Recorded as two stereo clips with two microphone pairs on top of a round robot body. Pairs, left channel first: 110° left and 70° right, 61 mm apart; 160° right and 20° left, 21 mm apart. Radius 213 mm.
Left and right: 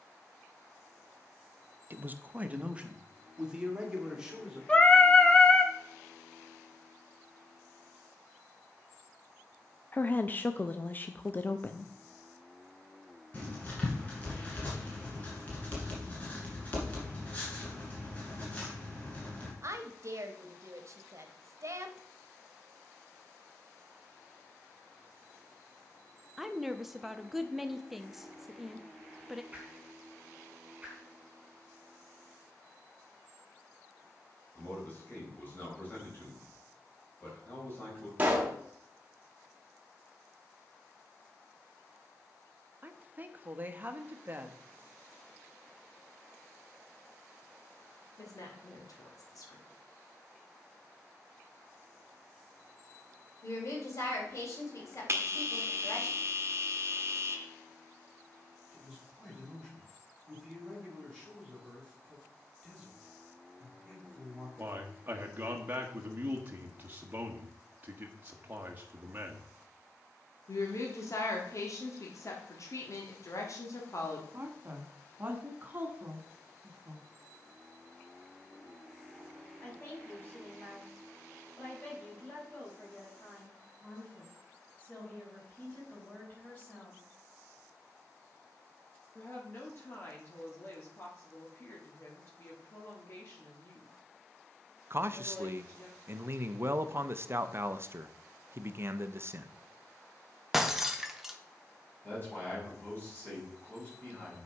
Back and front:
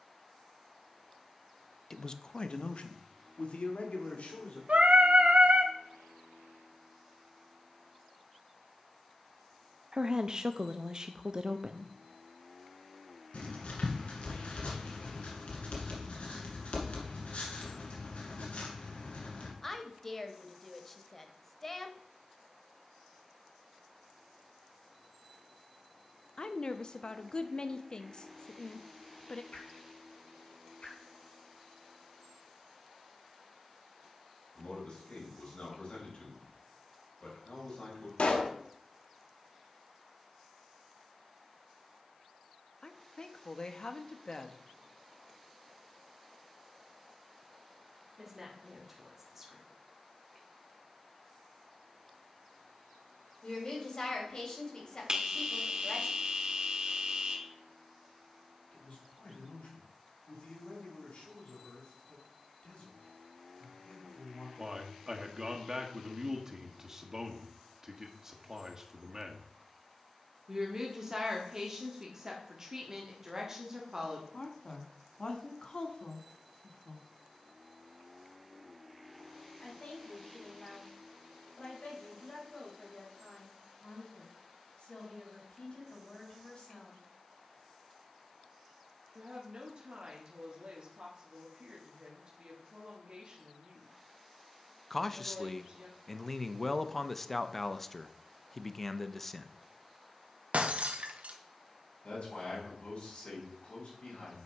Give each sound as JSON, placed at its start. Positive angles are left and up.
{"t": 1.9, "sound": "a man speaking", "azimuth_deg": -105, "distance_m": 0.7}
{"t": 4.7, "sound": "singing", "azimuth_deg": 35, "distance_m": 0.8}
{"t": 9.9, "sound": "a woman speaking", "azimuth_deg": 65, "distance_m": 0.7}
{"t": 13.3, "sound": "writing", "azimuth_deg": 175, "distance_m": 1.8}
{"t": 19.6, "sound": "a woman speaking", "azimuth_deg": -90, "distance_m": 1.4}
{"t": 26.4, "sound": "a woman speaking", "azimuth_deg": -160, "distance_m": 0.8}
{"t": 29.5, "sound": "a whoosh", "azimuth_deg": -145, "distance_m": 3.0}
{"t": 34.5, "sound": "a man speaking", "azimuth_deg": 165, "distance_m": 4.5}
{"t": 38.2, "sound": "a pop", "azimuth_deg": -140, "distance_m": 1.3}
{"t": 42.8, "sound": "a woman speaking", "azimuth_deg": -120, "distance_m": 1.1}
{"t": 48.2, "sound": "a woman speaking", "azimuth_deg": 100, "distance_m": 3.0}
{"t": 53.4, "sound": "a woman speaking", "azimuth_deg": 145, "distance_m": 3.5}
{"t": 55.1, "sound": "a bell", "azimuth_deg": -30, "distance_m": 1.4}
{"t": 58.7, "sound": "a man speaking", "azimuth_deg": -175, "distance_m": 5.0}
{"t": 64.6, "sound": "a man speaking", "azimuth_deg": -35, "distance_m": 1.4}
{"t": 70.5, "sound": "a woman speaking", "azimuth_deg": 85, "distance_m": 1.8}
{"t": 74.3, "sound": "a woman speaking", "azimuth_deg": -125, "distance_m": 2.0}
{"t": 79.6, "sound": "a woman speaking", "azimuth_deg": 165, "distance_m": 4.5}
{"t": 83.8, "sound": "a woman speaking", "azimuth_deg": 165, "distance_m": 5.5}
{"t": 89.2, "sound": "a woman speaking", "azimuth_deg": 65, "distance_m": 1.9}
{"t": 94.9, "sound": "a man speaking", "azimuth_deg": -90, "distance_m": 0.7}
{"t": 100.5, "sound": "breaking glass", "azimuth_deg": 15, "distance_m": 0.9}
{"t": 102.0, "sound": "a man speaking", "azimuth_deg": 165, "distance_m": 5.5}